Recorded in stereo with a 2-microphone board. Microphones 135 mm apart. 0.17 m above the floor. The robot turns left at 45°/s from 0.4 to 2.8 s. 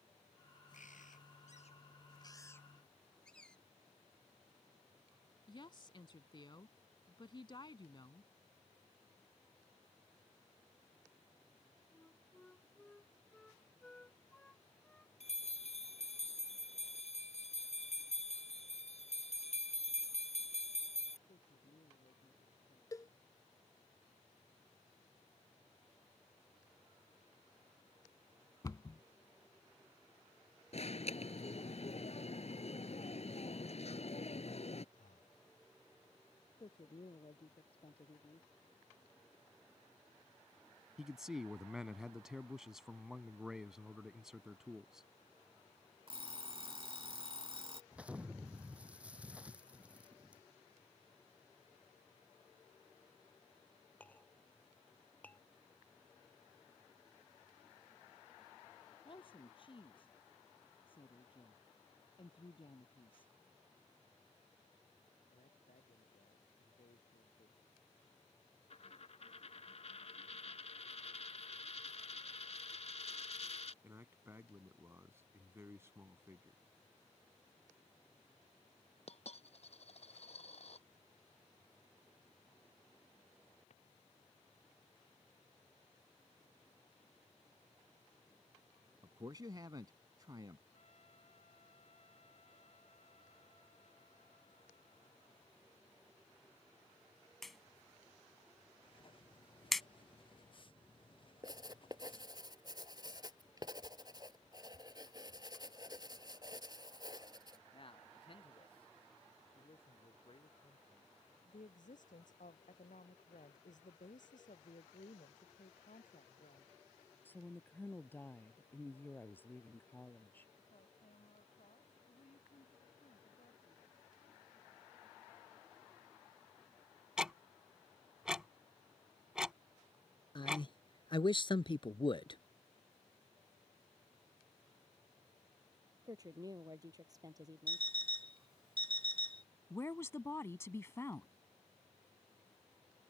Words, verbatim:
Yes, answered Theo, but he died, you know. He could see where the men had had to tear bushes from among the graves in order to insert their tools. Awesome cheese, said old Joe, and threw down a piece. Enact bag limit laws in very small figures. Of course you haven't, Triumph. The existence of economic rent is the basis of the agreement to pay contract rent. So when the colonel died, in the year I was leaving college... I... I wish some people would. Gertrude knew where Dietrich spent his evenings. Where was the body to be found?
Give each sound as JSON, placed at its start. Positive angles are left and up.
{"t": 0.7, "sound": "a bird", "side_deg": 80}
{"t": 5.5, "sound": "a woman speaking", "side_deg": 40}
{"t": 11.9, "sound": "a flute", "side_deg": 10}
{"t": 15.2, "sound": "a bell", "side_deg": 60}
{"t": 21.3, "sound": "a woman speaking", "side_deg": 60}
{"t": 22.9, "sound": "a cowbell", "side_deg": 25}
{"t": 28.6, "sound": "a cupboard door", "side_deg": 30}
{"t": 30.7, "sound": "an alarm", "side_deg": 55}
{"t": 35.0, "sound": "breathing", "side_deg": 80}
{"t": 36.6, "sound": "a woman speaking", "side_deg": 45}
{"t": 41.0, "sound": "a man speaking", "side_deg": -5}
{"t": 46.1, "sound": "an alarm clock", "side_deg": -40}
{"t": 47.9, "sound": "an explosion", "side_deg": -10}
{"t": 54.0, "sound": "a clink", "side_deg": 15}
{"t": 59.0, "sound": "a woman speaking", "side_deg": 45}
{"t": 65.3, "sound": "a man speaking", "side_deg": 80}
{"t": 68.7, "sound": "a dropped coin", "side_deg": 55}
{"t": 73.8, "sound": "a man speaking", "side_deg": -20}
{"t": 79.1, "sound": "a dropped coin", "side_deg": 55}
{"t": 83.7, "sound": "a drawer", "side_deg": 70}
{"t": 89.0, "sound": "a man speaking", "side_deg": -30}
{"t": 90.7, "sound": "a trumpet", "side_deg": 50}
{"t": 97.4, "sound": "a clap", "side_deg": 0}
{"t": 98.8, "sound": "writing", "side_deg": 40}
{"t": 101.4, "sound": "writing", "side_deg": -35}
{"t": 107.7, "sound": "a man speaking", "side_deg": 45}
{"t": 109.5, "sound": "a man speaking", "side_deg": 45}
{"t": 111.5, "sound": "a woman speaking", "side_deg": 85}
{"t": 117.2, "sound": "a woman speaking", "side_deg": 15}
{"t": 120.7, "sound": "a woman speaking", "side_deg": 65}
{"t": 127.2, "sound": "ticking", "side_deg": -5}
{"t": 130.3, "sound": "a man speaking", "side_deg": 40}
{"t": 136.1, "sound": "a woman speaking", "side_deg": -30}
{"t": 137.7, "sound": "an alarm clock", "side_deg": -40}
{"t": 139.7, "sound": "a woman speaking", "side_deg": 20}